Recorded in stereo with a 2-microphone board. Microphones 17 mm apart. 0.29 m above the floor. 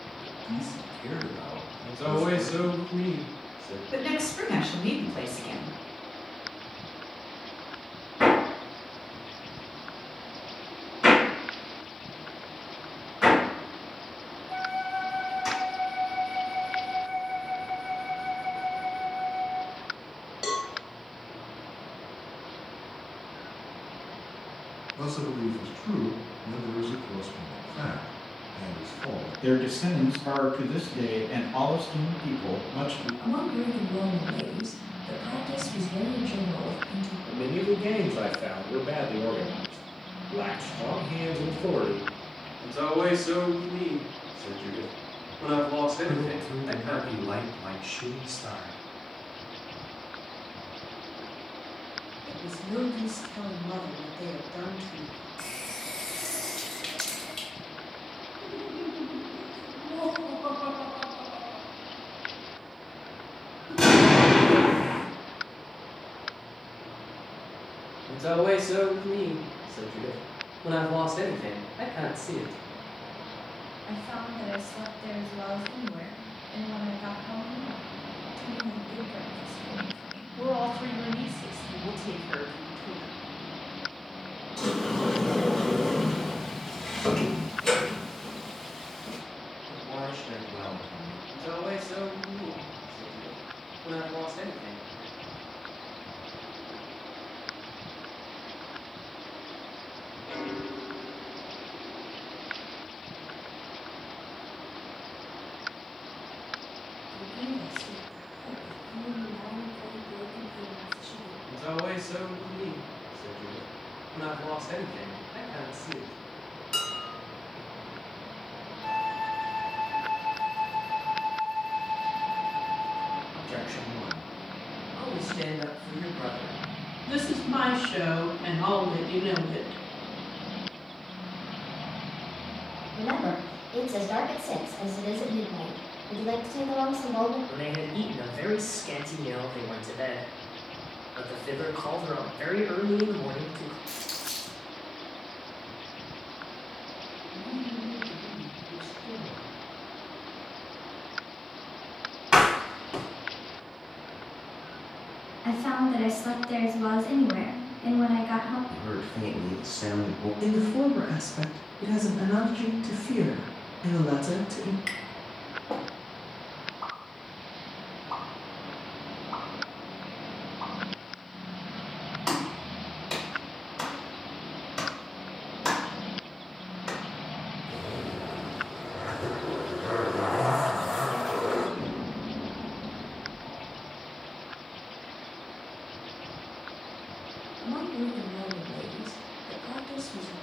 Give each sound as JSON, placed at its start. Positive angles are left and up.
{"t": 0.1, "sound": "a man speaking", "side_deg": 10, "distance_m": 1.4}
{"t": 1.8, "sound": "a woman speaking", "side_deg": -5, "distance_m": 1.8}
{"t": 3.9, "sound": "a woman speaking", "side_deg": 35, "distance_m": 1.3}
{"t": 8.2, "sound": "hammering", "side_deg": -35, "distance_m": 1.7}
{"t": 14.5, "sound": "a flute", "side_deg": 10, "distance_m": 0.8}
{"t": 20.4, "sound": "a cowbell", "side_deg": -30, "distance_m": 0.6}
{"t": 24.9, "sound": "a man speaking", "side_deg": -10, "distance_m": 1.6}
{"t": 29.4, "sound": "a man speaking", "side_deg": -5, "distance_m": 1.9}
{"t": 33.2, "sound": "a woman speaking", "side_deg": 30, "distance_m": 1.5}
{"t": 37.2, "sound": "a man speaking", "side_deg": -5, "distance_m": 1.0}
{"t": 42.6, "sound": "a woman speaking", "side_deg": -30, "distance_m": 1.2}
{"t": 46.0, "sound": "a man speaking", "side_deg": -20, "distance_m": 1.8}
{"t": 52.3, "sound": "a woman speaking", "side_deg": 20, "distance_m": 0.9}
{"t": 55.4, "sound": "a running tap", "side_deg": 35, "distance_m": 0.8}
{"t": 58.4, "sound": "laughter", "side_deg": -10, "distance_m": 1.0}
{"t": 63.7, "sound": "an explosion", "side_deg": 30, "distance_m": 0.9}
{"t": 68.1, "sound": "a woman speaking", "side_deg": -40, "distance_m": 1.3}
{"t": 73.9, "sound": "a woman speaking", "side_deg": -40, "distance_m": 1.1}
{"t": 80.4, "sound": "a woman speaking", "side_deg": 30, "distance_m": 1.1}
{"t": 84.6, "sound": "a sliding door", "side_deg": 30, "distance_m": 1.1}
{"t": 89.7, "sound": "a man speaking", "side_deg": 5, "distance_m": 1.4}
{"t": 91.3, "sound": "a woman speaking", "side_deg": -35, "distance_m": 1.0}
{"t": 100.3, "sound": "a piano", "side_deg": 20, "distance_m": 1.5}
{"t": 107.1, "sound": "a woman speaking", "side_deg": 5, "distance_m": 1.8}
{"t": 111.4, "sound": "a woman speaking", "side_deg": -20, "distance_m": 1.3}
{"t": 116.7, "sound": "dishes clattering", "side_deg": 45, "distance_m": 1.1}
{"t": 118.8, "sound": "a flute", "side_deg": 15, "distance_m": 0.6}
{"t": 123.3, "sound": "a man speaking", "side_deg": -20, "distance_m": 1.5}
{"t": 125.0, "sound": "a woman speaking", "side_deg": -25, "distance_m": 1.6}
{"t": 127.1, "sound": "a woman speaking", "side_deg": 10, "distance_m": 1.5}
{"t": 132.9, "sound": "a woman speaking", "side_deg": -10, "distance_m": 1.8}
{"t": 137.5, "sound": "a man speaking", "side_deg": 30, "distance_m": 1.0}
{"t": 143.9, "sound": "crumpling", "side_deg": 5, "distance_m": 1.6}
{"t": 147.3, "sound": "a woman speaking", "side_deg": 10, "distance_m": 1.9}
{"t": 152.3, "sound": "a door slam", "side_deg": -60, "distance_m": 1.1}
{"t": 155.4, "sound": "a woman speaking", "side_deg": 10, "distance_m": 1.5}
{"t": 158.7, "sound": "a man speaking", "side_deg": -5, "distance_m": 1.7}
{"t": 160.4, "sound": "a woman speaking", "side_deg": -5, "distance_m": 1.1}
{"t": 164.9, "sound": "tapping", "side_deg": 25, "distance_m": 0.5}
{"t": 166.8, "sound": "a pop", "side_deg": -30, "distance_m": 1.3}
{"t": 172.3, "sound": "a clap", "side_deg": 15, "distance_m": 0.9}
{"t": 177.7, "sound": "a zipper", "side_deg": -25, "distance_m": 1.8}
{"t": 181.8, "sound": "an explosion", "side_deg": -50, "distance_m": 1.1}
{"t": 187.6, "sound": "a woman speaking", "side_deg": 35, "distance_m": 1.1}